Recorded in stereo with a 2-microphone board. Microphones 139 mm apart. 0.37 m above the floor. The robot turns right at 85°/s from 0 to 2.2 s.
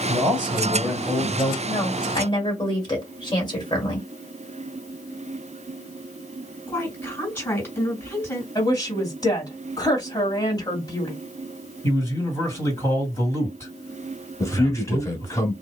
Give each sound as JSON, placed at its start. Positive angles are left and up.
{"t": 0.1, "sound": "a man speaking", "azimuth_deg": -90, "distance_m": 1.7}
{"t": 1.7, "sound": "a woman speaking", "azimuth_deg": 15, "distance_m": 1.7}
{"t": 6.7, "sound": "a woman speaking", "side_deg": 20, "distance_m": 2.5}
{"t": 8.6, "sound": "a woman speaking", "side_deg": 30, "distance_m": 1.8}
{"t": 11.8, "sound": "a man speaking", "side_deg": 25, "distance_m": 2.5}
{"t": 14.4, "sound": "a man speaking", "side_deg": 25, "distance_m": 1.1}